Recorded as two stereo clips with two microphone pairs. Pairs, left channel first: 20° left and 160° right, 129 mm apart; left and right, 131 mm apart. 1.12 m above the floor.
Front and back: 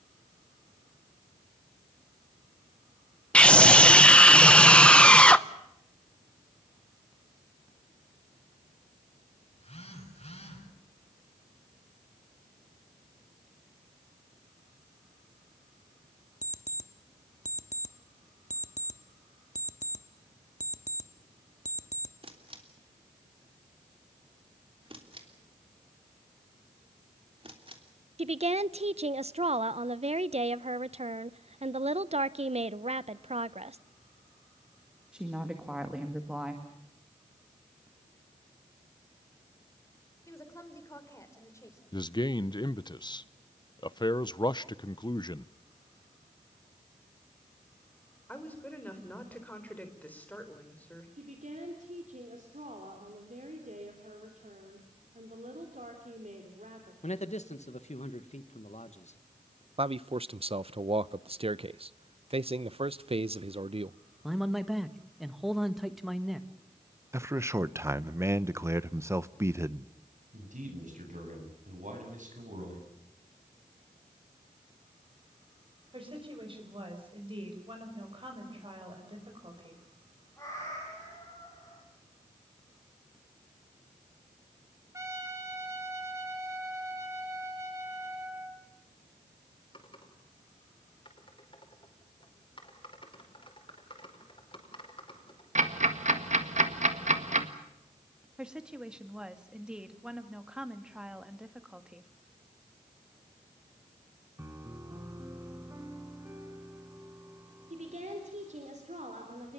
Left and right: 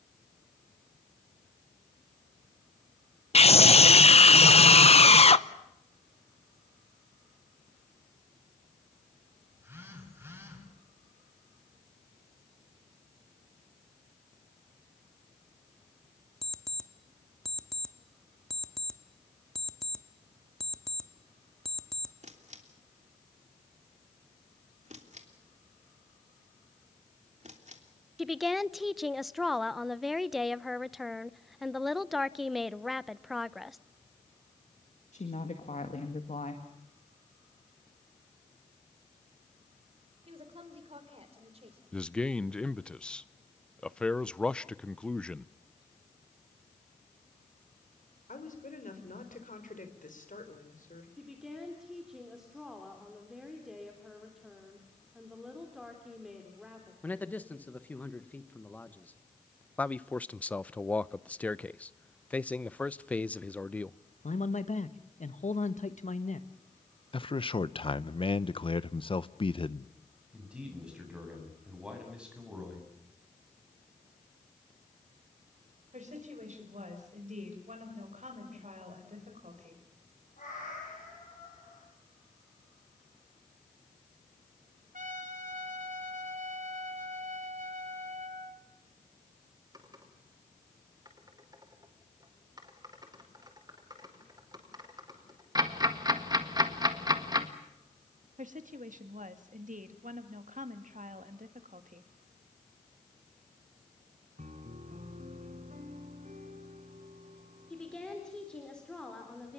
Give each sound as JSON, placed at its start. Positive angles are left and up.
{"t": 3.3, "sound": "a scream", "azimuth_deg": 100, "distance_m": 0.8}
{"t": 9.5, "sound": "a phone buzzing", "azimuth_deg": -15, "distance_m": 4.5}
{"t": 16.4, "sound": "an alarm clock", "azimuth_deg": 5, "distance_m": 1.0}
{"t": 22.2, "sound": "a camera shutter", "azimuth_deg": -115, "distance_m": 3.0}
{"t": 28.2, "sound": "a woman speaking", "azimuth_deg": -175, "distance_m": 0.7}
{"t": 35.1, "sound": "a woman speaking", "azimuth_deg": 120, "distance_m": 1.9}
{"t": 40.3, "sound": "a woman speaking", "azimuth_deg": -45, "distance_m": 3.5}
{"t": 41.9, "sound": "a man speaking", "azimuth_deg": 15, "distance_m": 0.6}
{"t": 48.3, "sound": "a woman speaking", "azimuth_deg": 100, "distance_m": 4.0}
{"t": 51.2, "sound": "a woman speaking", "azimuth_deg": -175, "distance_m": 3.0}
{"t": 57.0, "sound": "a man speaking", "azimuth_deg": 15, "distance_m": 1.3}
{"t": 59.8, "sound": "a man speaking", "azimuth_deg": 170, "distance_m": 0.6}
{"t": 64.2, "sound": "a man speaking", "azimuth_deg": 110, "distance_m": 1.4}
{"t": 67.1, "sound": "a man speaking", "azimuth_deg": 135, "distance_m": 0.7}
{"t": 70.3, "sound": "a man speaking", "azimuth_deg": -170, "distance_m": 8.0}
{"t": 75.9, "sound": "a woman speaking", "azimuth_deg": -110, "distance_m": 5.0}
{"t": 80.4, "sound": "a cat meowing", "azimuth_deg": 90, "distance_m": 9.0}
{"t": 84.9, "sound": "a trumpet", "azimuth_deg": -95, "distance_m": 4.0}
{"t": 89.7, "sound": "typing on a keyboard", "azimuth_deg": -25, "distance_m": 5.0}
{"t": 95.5, "sound": "ticking", "azimuth_deg": -145, "distance_m": 1.8}
{"t": 98.4, "sound": "a woman speaking", "azimuth_deg": -75, "distance_m": 2.0}
{"t": 104.4, "sound": "a piano", "azimuth_deg": -90, "distance_m": 2.5}
{"t": 107.7, "sound": "a woman speaking", "azimuth_deg": 175, "distance_m": 4.0}